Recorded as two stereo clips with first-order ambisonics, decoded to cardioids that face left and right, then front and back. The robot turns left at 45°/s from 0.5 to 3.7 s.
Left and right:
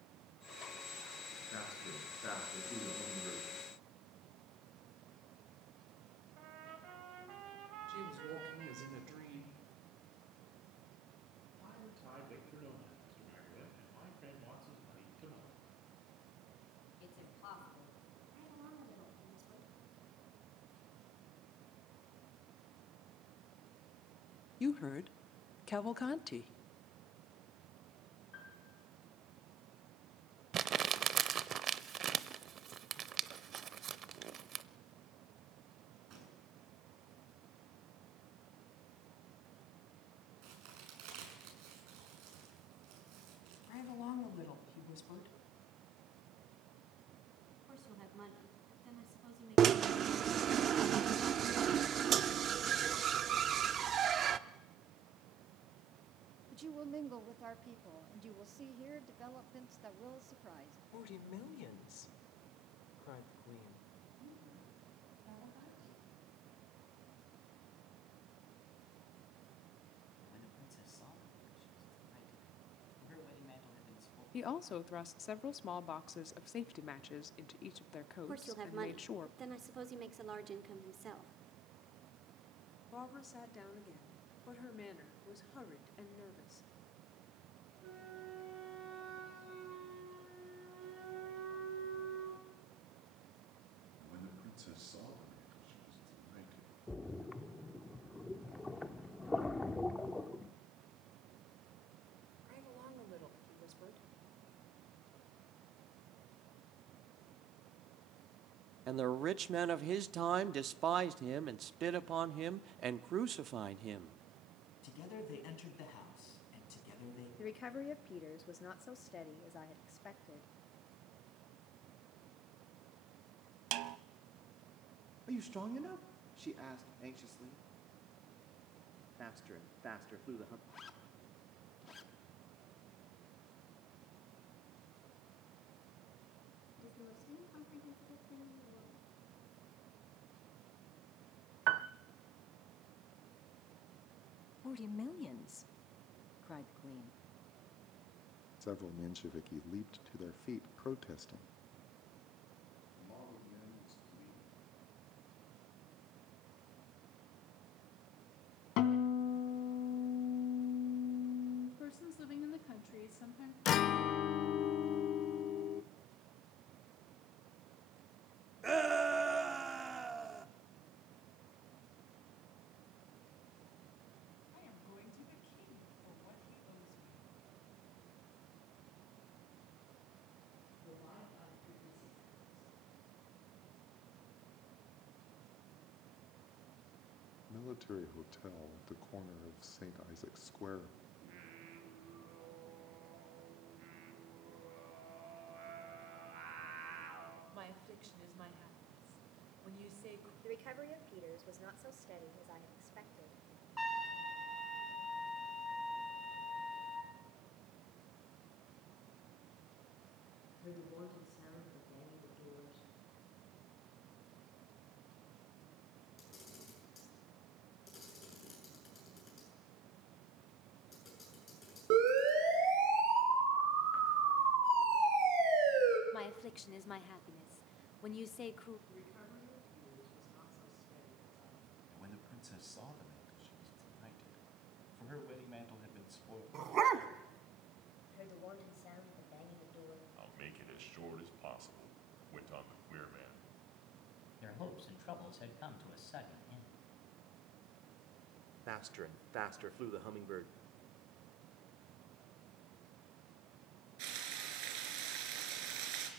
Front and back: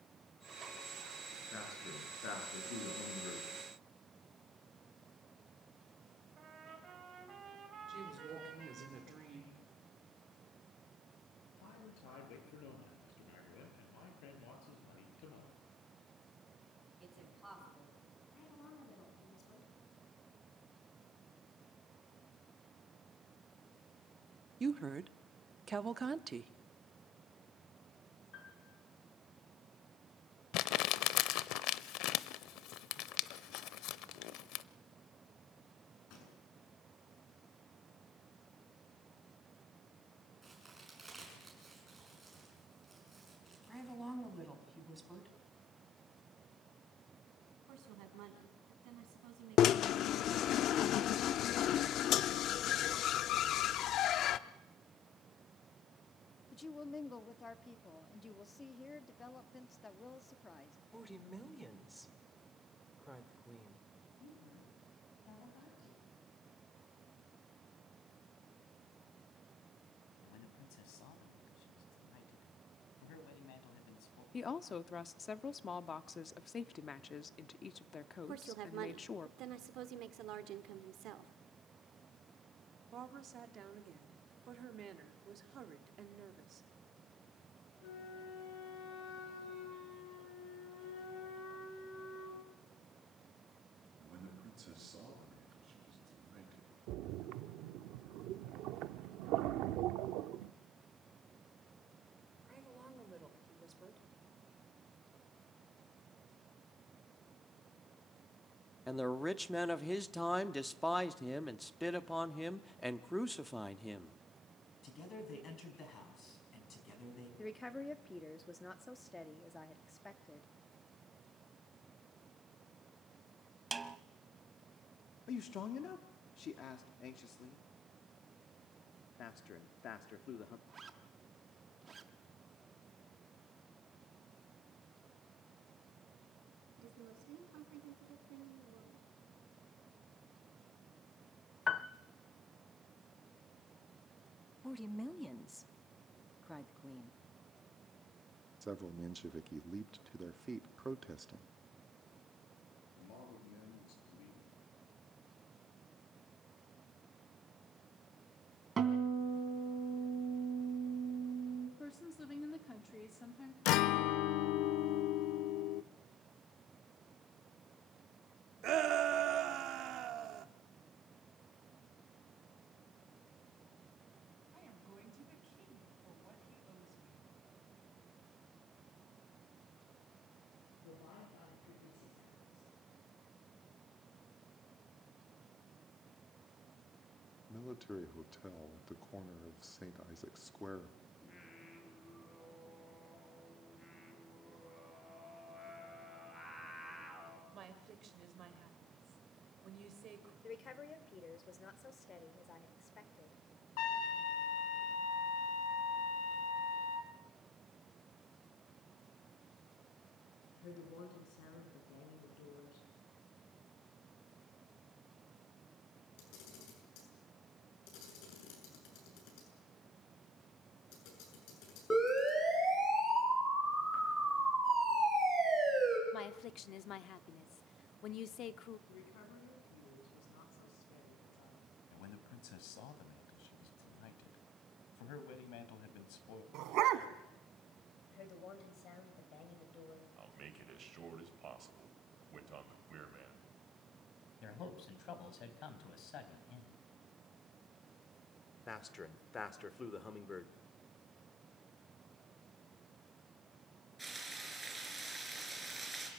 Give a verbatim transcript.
faster, faster through the home version. James walking is in a dream. I retired, wait for no man, Mister Merriweather, and my friend wants his money tomorrow. It's impossible. Right along a little, Kingswood. You heard Cavalcanti. Right along a little, he whispered. Of course you'll have money, but then I suppose you make But you will mingle with our people, and you will see here developments that will surprise you. Forty millions, cried the Queen. When the princess saw them, she was delighted, for her wedding mantle had been spoken. He also thrust several small boxes of safety matches into each of their coats. Of course you'll have and money. Made sure. Then I suppose he makes a large income himself. Barbara sat down again, but her manner was hurried and nervous. When the princess saw the mantle, she was delighted. Right along a little, he whispered. And the rich men of his time despised him and spit upon him and crucified him. Together they entered the house, and together they... The recovery of Peters was not so steady as I had expected. Are you strong enough? She asked anxiously. Faster and faster flew the hump. It is the most incomprehensible thing in the world. Forty millions, cried the Queen. Several Mensheviki leaped to their feet, protesting. The mob again was fleeing. Persons living in the country sometimes... Military hotel at the corner of Saint Isaac's Square. My affliction is my happiness. When you say... The recovery of Peters was not so steady as I had expected. Heard the wanton sound of the banging of doors. My affliction is my happiness. When you say cruel... The recovery of Peters was not so steady as I... And when the princess saw the mantle, she was delighted, for her wedding mantle had been spoiled. Heard the wanton sound of the banging of doors. I'll make it as short as possible, went on the queer man. Their hopes and troubles had come to a sudden end. Faster and faster flew the hummingbird.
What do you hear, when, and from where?
1.5 s a man speaking: 70° left, 7.5 m; by 3.5 s 20° right, 7.5 m
6.4 s a trumpet: 120° right, 3.5 m
7.9 s a woman speaking: 120° right, 7.5 m
11.6 s a man speaking: 25° right, 9 m
17.0 s a woman speaking: 100° left, 4.5 m
18.3 s a woman speaking: 65° right, 6.5 m
24.6 s a woman speaking: 135° left, 0.6 m
28.3 s a piano: 45° left, 5 m
30.5 s crumpling: 30° right, 0.7 m
36.1 s a pop: 35° right, 8.5 m
40.4 s a crack: 100° right, 6.5 m
43.7 s a woman speaking: 95° left, 3.5 m
47.7 s a woman speaking: 150° right, 4.5 m
49.6 s a drill: 40° right, 0.6 m
56.5 s a woman speaking: 65° right, 0.7 m
60.9 s a woman speaking: 95° left, 1.5 m
64.2 s a woman speaking: 55° right, 5 m
70.2 s a man speaking: 20° left, 3.5 m
74.3 s a woman speaking: 60° left, 0.7 m
78.3 s a woman speaking: 150° right, 1.2 m
82.9 s a woman speaking: 150° left, 1.5 m
87.8 s a flute: 35° right, 7.5 m
94.0 s a man speaking: 120° right, 7.5 m
96.9 s a splash: 170° left, 0.8 m
102.5 s a woman speaking: 105° right, 2.5 m
108.9 s a man speaking: 90° right, 0.6 m
114.8 s a man speaking: 65° left, 5 m
117.4 s a woman speaking: 80° left, 0.7 m
123.7 s a snare drum: 110° right, 0.7 m
125.3 s a man speaking: 25° right, 1.1 m
129.2 s a man speaking: 30° right, 0.8 m
130.7 s a zipper: 135° left, 1.1 m
136.8 s a woman speaking: 150° left, 4.5 m
141.7 s a piano: 70° right, 0.6 m
144.6 s a woman speaking: 95° left, 0.6 m
148.6 s a man speaking: 120° left, 0.7 m
153.0 s a man speaking: 40° left, 8.5 m
158.8 s a guitar: 115° left, 3 m
161.8 s a woman speaking: 80° left, 1.0 m
163.7 s a guitar: 40° left, 0.6 m
168.6 s a shout: 160° right, 1.2 m
174.5 s a woman speaking: 105° left, 4.5 m
180.8 s a man speaking: 5° left, 10 m
187.5 s a man speaking: 85° left, 1.0 m
191.2 s singing: 80° right, 3 m
197.5 s a woman speaking: 125° right, 2.5 m
200.4 s a woman speaking: 65° right, 1.5 m
203.8 s a trumpet: straight ahead, 3 m
210.6 s a woman speaking: 25° left, 7 m
216.2 s a camera shutter: 20° left, 8 m
221.9 s a siren: 85° right, 7 m; by 226.0 s 110° right, 8 m
226.1 s a woman speaking: 40° left, 0.8 m
228.9 s a woman speaking: 5° right, 4.5 m
231.9 s a man speaking: 5° right, 3 m
236.5 s a dog barking: 145° right, 1.3 m
238.1 s a woman speaking: 50° left, 3.5 m
240.2 s a man speaking: 120° right, 2 m
244.4 s a man speaking: 50° left, 3.5 m
248.7 s a man speaking: 75° right, 1.2 m
254.0 s frying: 100° right, 4 m